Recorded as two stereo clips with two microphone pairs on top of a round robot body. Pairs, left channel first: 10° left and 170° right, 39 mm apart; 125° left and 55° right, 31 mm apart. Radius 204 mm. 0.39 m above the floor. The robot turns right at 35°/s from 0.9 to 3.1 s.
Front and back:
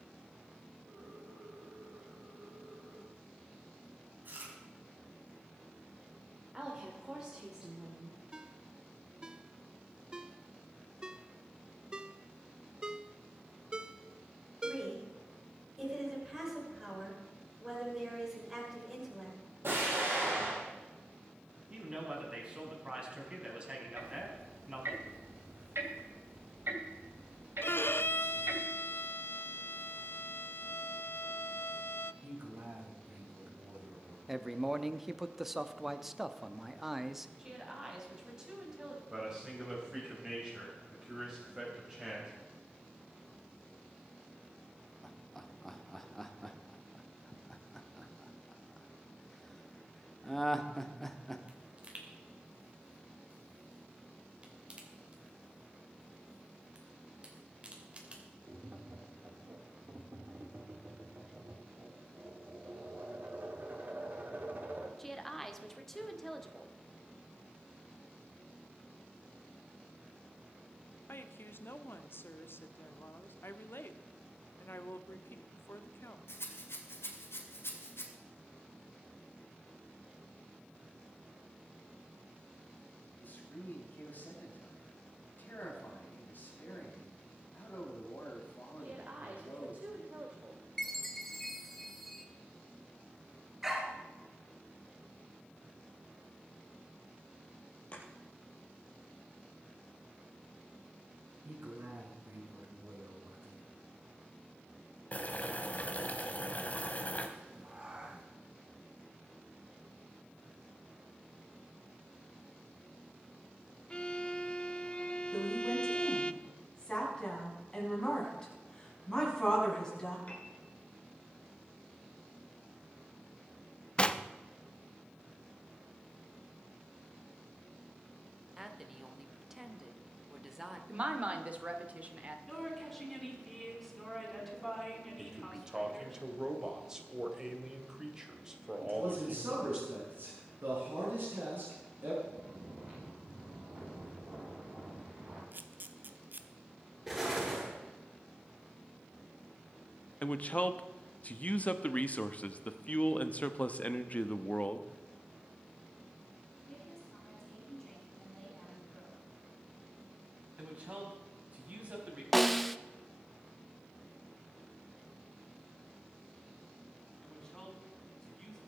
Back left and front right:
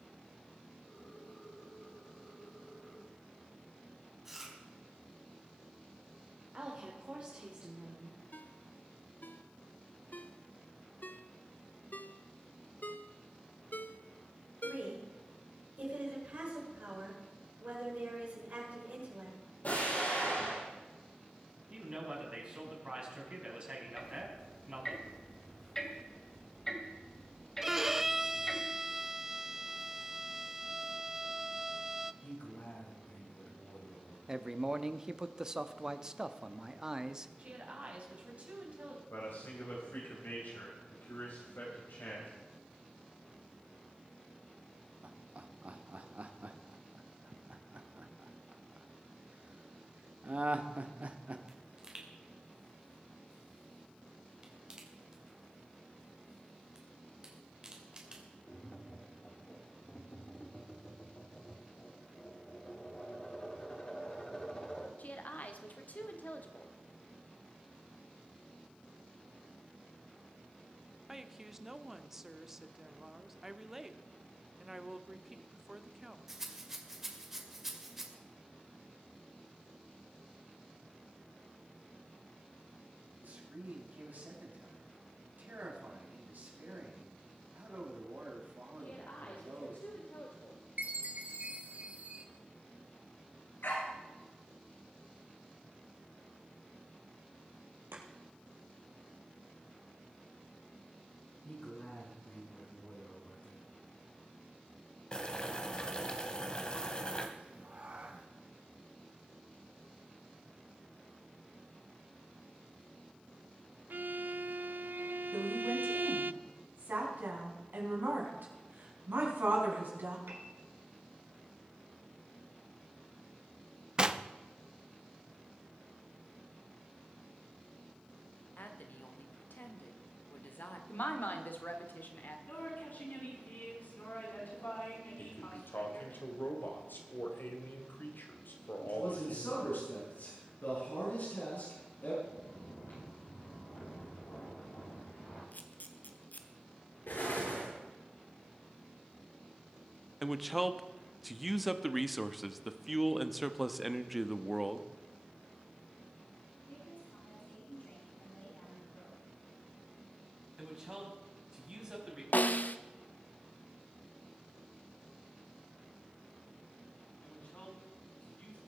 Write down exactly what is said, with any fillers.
Alec had horse taste in rain. Three. If it is a passive power, whether there is an active intellect. You know whether they sold the prize turkey that was hanging up there? Nothing. Every morning he put the soft white stuff on my eyes. She had eyes which were too intelligent. But a singular freak of nature, a curious effect of chance. She had eyes which were too intelligible. I accuse no one, sir, said Danglars. I relate, and I will repeat before the count. Screaming Chaosecretary, terrifying and despairing, out over the water, falling. He had eyes which were too intelligible. Be glad when you were loyal working. Louis went in, sat down, and remarked, "My father has died." Anthony only pretended, or designed. To my mind, this repetition act nor catching any thieves, nor identifying any contact. Talking to robots or alien creatures for all. It was in some respects the hardest task ever. And which help to use up the resources, the fuel and surplus energy of the world. And which help to use up the resources. And which help to use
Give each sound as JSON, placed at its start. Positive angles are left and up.
{"t": 4.2, "sound": "chewing", "azimuth_deg": -135, "distance_m": 3.0}
{"t": 6.5, "sound": "a woman speaking", "azimuth_deg": -105, "distance_m": 2.5}
{"t": 8.3, "sound": "a ringtone", "azimuth_deg": 130, "distance_m": 0.9}
{"t": 14.6, "sound": "a woman speaking", "azimuth_deg": -90, "distance_m": 7.0}
{"t": 19.6, "sound": "an explosion", "azimuth_deg": 165, "distance_m": 8.5}
{"t": 21.7, "sound": "a man speaking", "azimuth_deg": -110, "distance_m": 5.0}
{"t": 24.0, "sound": "ticking", "azimuth_deg": -160, "distance_m": 2.0}
{"t": 27.6, "sound": "a violin", "azimuth_deg": 15, "distance_m": 0.7}
{"t": 32.2, "sound": "a man speaking", "azimuth_deg": 155, "distance_m": 4.0}
{"t": 34.3, "sound": "a man speaking", "azimuth_deg": -105, "distance_m": 1.1}
{"t": 37.4, "sound": "a woman speaking", "azimuth_deg": -100, "distance_m": 4.0}
{"t": 39.1, "sound": "a man speaking", "azimuth_deg": 115, "distance_m": 3.5}
{"t": 45.0, "sound": "laughter", "azimuth_deg": -80, "distance_m": 1.7}
{"t": 51.5, "sound": "a pop", "azimuth_deg": -120, "distance_m": 3.0}
{"t": 58.5, "sound": "tapping", "azimuth_deg": -170, "distance_m": 2.5}
{"t": 65.0, "sound": "a woman speaking", "azimuth_deg": 95, "distance_m": 2.0}
{"t": 71.1, "sound": "a woman speaking", "azimuth_deg": 15, "distance_m": 1.3}
{"t": 76.3, "sound": "a rattle", "azimuth_deg": 20, "distance_m": 2.5}
{"t": 83.2, "sound": "a man speaking", "azimuth_deg": -35, "distance_m": 5.0}
{"t": 88.8, "sound": "a woman speaking", "azimuth_deg": 145, "distance_m": 1.9}
{"t": 90.8, "sound": "a chime", "azimuth_deg": -80, "distance_m": 1.6}
{"t": 93.6, "sound": "a dog barking", "azimuth_deg": 105, "distance_m": 2.5}
{"t": 97.9, "sound": "chopping", "azimuth_deg": -50, "distance_m": 4.0}
{"t": 101.4, "sound": "a man speaking", "azimuth_deg": 175, "distance_m": 5.5}
{"t": 105.1, "sound": "boiling", "azimuth_deg": 60, "distance_m": 1.5}
{"t": 107.4, "sound": "a cat meowing", "azimuth_deg": -105, "distance_m": 1.8}
{"t": 113.9, "sound": "a violin", "azimuth_deg": -60, "distance_m": 0.6}
{"t": 115.3, "sound": "a woman speaking", "azimuth_deg": -65, "distance_m": 5.0}
{"t": 120.3, "sound": "a piano", "azimuth_deg": -50, "distance_m": 2.0}
{"t": 124.0, "sound": "knocking", "azimuth_deg": -50, "distance_m": 1.1}
{"t": 128.6, "sound": "a woman speaking", "azimuth_deg": 115, "distance_m": 2.0}
{"t": 130.9, "sound": "a woman speaking", "azimuth_deg": 140, "distance_m": 2.0}
{"t": 132.5, "sound": "a woman speaking", "azimuth_deg": 95, "distance_m": 6.0}
{"t": 135.2, "sound": "a man speaking", "azimuth_deg": 115, "distance_m": 2.5}
{"t": 138.8, "sound": "a man speaking", "azimuth_deg": 155, "distance_m": 6.0}
{"t": 142.2, "sound": "snoring", "azimuth_deg": 135, "distance_m": 5.5}
{"t": 145.5, "sound": "a camera shutter", "azimuth_deg": 160, "distance_m": 1.2}
{"t": 147.1, "sound": "an explosion", "azimuth_deg": 110, "distance_m": 8.0}
{"t": 150.2, "sound": "a man speaking", "azimuth_deg": 15, "distance_m": 1.2}
{"t": 156.7, "sound": "a woman speaking", "azimuth_deg": 90, "distance_m": 5.5}
{"t": 160.6, "sound": "a man speaking", "azimuth_deg": -125, "distance_m": 4.5}
{"t": 162.3, "sound": "a snare drum", "azimuth_deg": 100, "distance_m": 0.9}
{"t": 167.2, "sound": "a man speaking", "azimuth_deg": 80, "distance_m": 4.5}